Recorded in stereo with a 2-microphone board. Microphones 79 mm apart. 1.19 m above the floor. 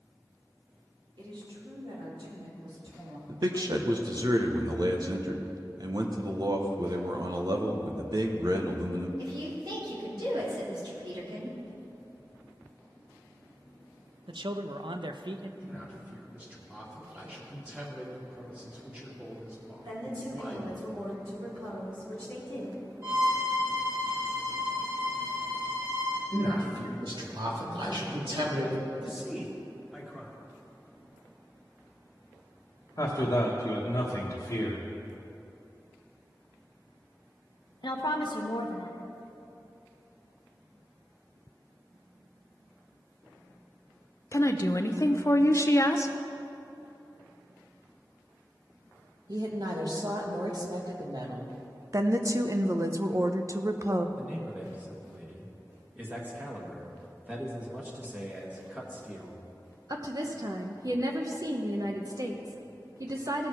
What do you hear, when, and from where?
1.2 s a woman speaking: 85° right, 3.5 m
3.3 s a man speaking: 55° right (ahead or behind), 1.0 m
9.2 s a woman speaking: 70° right (ahead or behind), 3 m
14.3 s a man speaking: 85° right, 0.6 m
15.6 s a man speaking: 15° right (ahead or behind), 2.5 m
19.9 s a woman speaking: 85° right, 4 m
23.0 s a violin: 30° right (ahead or behind), 2.5 m
26.3 s a man speaking: 80° right, 2 m
29.0 s a man speaking: 5° right (ahead or behind), 1.9 m
33.0 s a man speaking: 45° left (ahead or behind), 1.1 m
37.8 s a woman speaking: 75° left (ahead or behind), 1.0 m
44.3 s a woman speaking: 35° left (ahead or behind), 0.7 m
49.3 s a woman speaking: 60° right (ahead or behind), 1.5 m
51.9 s a woman speaking: 45° right (ahead or behind), 0.7 m
54.2 s a man speaking: 20° right (ahead or behind), 1.7 m
59.9 s a woman speaking: 50° right (ahead or behind), 0.7 m